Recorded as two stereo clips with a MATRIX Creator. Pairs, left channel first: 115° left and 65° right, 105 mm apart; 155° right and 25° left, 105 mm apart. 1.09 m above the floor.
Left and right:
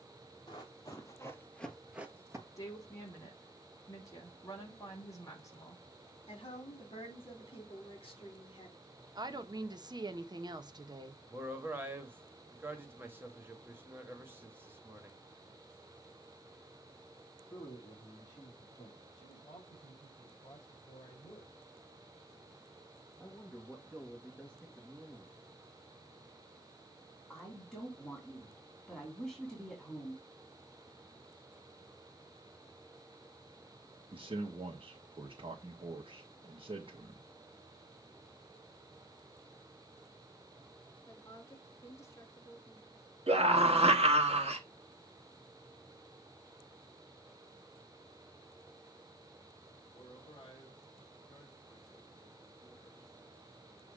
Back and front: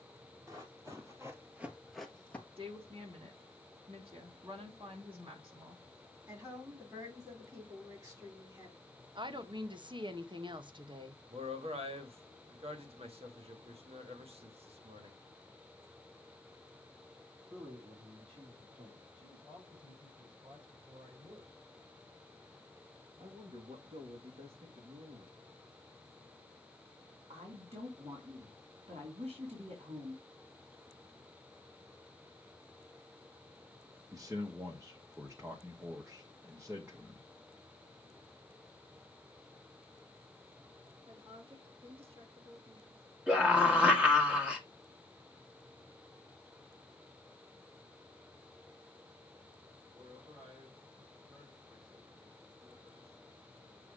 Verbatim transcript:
Stay with me a minute. Mitya, run and find his Maximov. At home, the burdens of the people were extremely heavy. I don't mean to see anything else today. Moreover, I have regarded myself as your prisoner ever since this morning. Truly, it would be achieved the point. She was often taken to the twice before I knew it. I wonder what Bill will be best think of you anyway. I don't want you, but I wish you to be at home. He sent at once for his talking horse and said to him, an object indestructible and ah!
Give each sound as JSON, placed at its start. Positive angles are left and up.
{"t": 0.5, "sound": "running footsteps", "azimuth_deg": 70, "distance_m": 2.0}
{"t": 2.6, "sound": "a woman speaking", "azimuth_deg": 55, "distance_m": 2.5}
{"t": 6.3, "sound": "a woman speaking", "azimuth_deg": 80, "distance_m": 3.5}
{"t": 9.2, "sound": "a woman speaking", "azimuth_deg": -20, "distance_m": 0.8}
{"t": 11.3, "sound": "a man speaking", "azimuth_deg": 5, "distance_m": 1.7}
{"t": 17.5, "sound": "a man speaking", "azimuth_deg": 60, "distance_m": 3.0}
{"t": 19.2, "sound": "a man speaking", "azimuth_deg": 65, "distance_m": 5.0}
{"t": 23.2, "sound": "a man speaking", "azimuth_deg": 30, "distance_m": 1.6}
{"t": 27.3, "sound": "a woman speaking", "azimuth_deg": 35, "distance_m": 3.0}
{"t": 34.1, "sound": "a man speaking", "azimuth_deg": -40, "distance_m": 1.3}
{"t": 41.1, "sound": "a woman speaking", "azimuth_deg": 50, "distance_m": 2.5}
{"t": 43.3, "sound": "a scream", "azimuth_deg": -55, "distance_m": 1.4}
{"t": 49.9, "sound": "a man speaking", "azimuth_deg": 65, "distance_m": 3.5}